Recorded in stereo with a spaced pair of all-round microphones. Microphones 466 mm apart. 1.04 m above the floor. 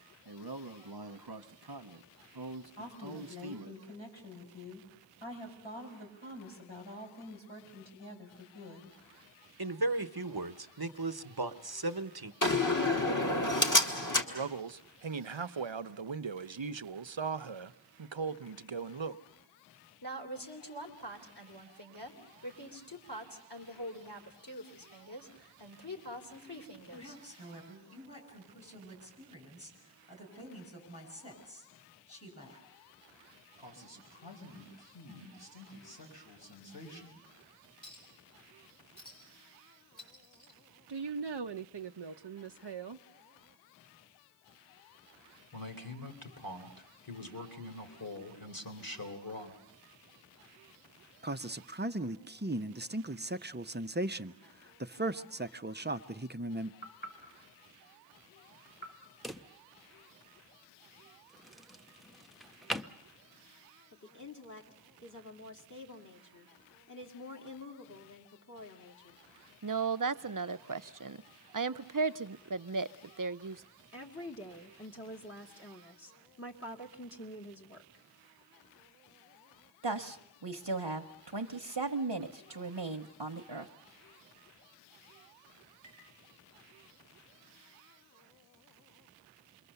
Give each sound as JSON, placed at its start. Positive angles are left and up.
{"t": 0.2, "sound": "a man speaking", "side_deg": -50, "distance_m": 1.0}
{"t": 2.8, "sound": "a woman speaking", "side_deg": 80, "distance_m": 6.0}
{"t": 9.6, "sound": "a man speaking", "side_deg": -55, "distance_m": 1.0}
{"t": 12.4, "sound": "a door slam", "side_deg": 40, "distance_m": 1.7}
{"t": 14.3, "sound": "a man speaking", "side_deg": -75, "distance_m": 0.7}
{"t": 20.0, "sound": "a woman speaking", "side_deg": 60, "distance_m": 3.0}
{"t": 26.9, "sound": "a woman speaking", "side_deg": 30, "distance_m": 6.0}
{"t": 33.6, "sound": "a man speaking", "side_deg": 65, "distance_m": 5.0}
{"t": 37.8, "sound": "a clink", "side_deg": 45, "distance_m": 6.0}
{"t": 40.9, "sound": "a woman speaking", "side_deg": -60, "distance_m": 0.5}
{"t": 45.5, "sound": "a man speaking", "side_deg": 50, "distance_m": 2.5}
{"t": 51.2, "sound": "a man speaking", "side_deg": -25, "distance_m": 0.5}
{"t": 56.8, "sound": "knocking", "side_deg": 80, "distance_m": 3.0}
{"t": 59.2, "sound": "a drawer", "side_deg": 0, "distance_m": 0.6}
{"t": 63.9, "sound": "a woman speaking", "side_deg": 40, "distance_m": 2.5}
{"t": 69.6, "sound": "a woman speaking", "side_deg": -45, "distance_m": 0.5}
{"t": 73.9, "sound": "a woman speaking", "side_deg": 30, "distance_m": 1.2}
{"t": 79.8, "sound": "a woman speaking", "side_deg": -60, "distance_m": 0.9}
{"t": 85.8, "sound": "tapping", "side_deg": 30, "distance_m": 6.5}